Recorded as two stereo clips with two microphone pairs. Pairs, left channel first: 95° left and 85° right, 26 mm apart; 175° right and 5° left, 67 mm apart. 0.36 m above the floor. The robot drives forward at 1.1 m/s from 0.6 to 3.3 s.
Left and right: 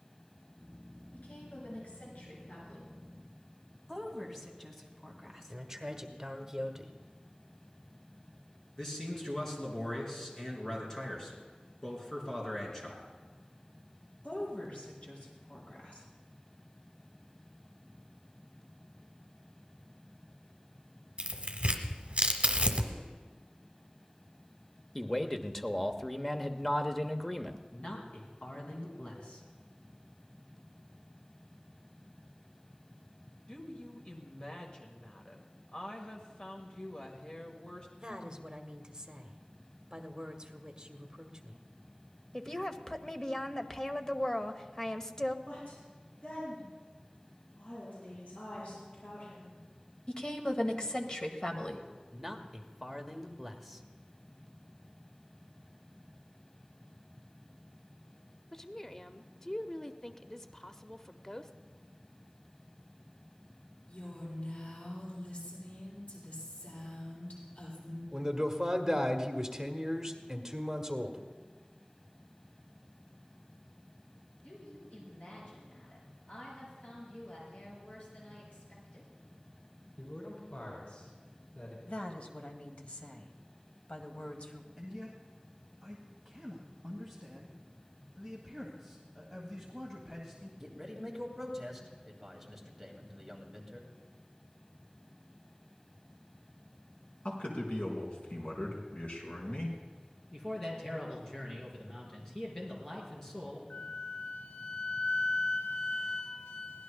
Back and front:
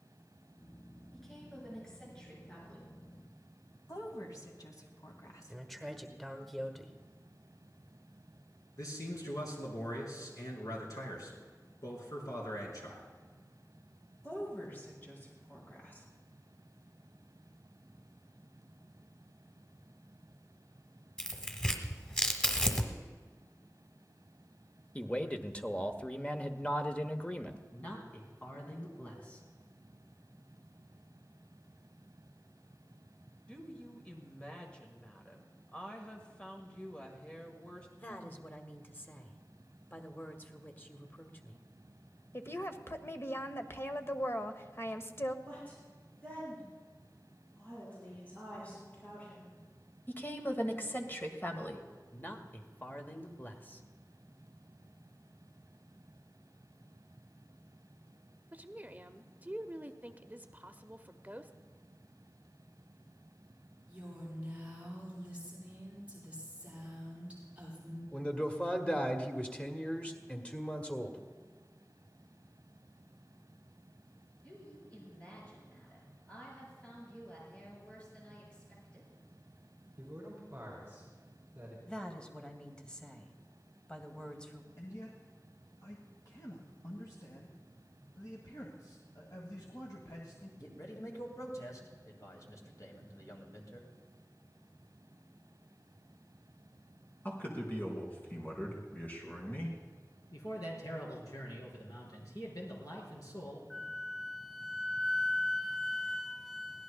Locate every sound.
1.1 s a woman speaking: 100° left, 6 m; by 2.9 s 120° left, 6.5 m
3.9 s a woman speaking: straight behind, 2.5 m
5.5 s a man speaking: 90° right, 1.3 m
8.8 s a man speaking: 165° left, 4.5 m
14.2 s a woman speaking: 130° left, 6 m
21.2 s tearing paper: 100° right, 1.5 m
24.9 s a man speaking: 160° left, 0.9 m
27.7 s a man speaking: 120° left, 3.5 m
33.5 s a woman speaking: 125° left, 1.7 m
38.0 s a woman speaking: 130° right, 1.5 m
42.3 s a woman speaking: 160° left, 1.1 m
45.5 s a woman speaking: 120° left, 9.5 m
50.1 s a woman speaking: 140° left, 1.7 m
52.1 s a man speaking: 175° right, 1.5 m
58.5 s a woman speaking: 40° left, 0.9 m
63.9 s a woman speaking: 75° left, 9.5 m
68.1 s a man speaking: 130° right, 1.5 m
74.4 s a woman speaking: 115° left, 7.5 m
80.0 s a man speaking: 65° left, 4 m
81.8 s a woman speaking: 115° left, 1.9 m
84.8 s a man speaking: 175° right, 1.9 m
90.6 s a man speaking: 170° right, 2.5 m
97.2 s a man speaking: 125° left, 4 m
100.3 s a man speaking: 165° left, 5 m
103.7 s a flute: 105° left, 0.6 m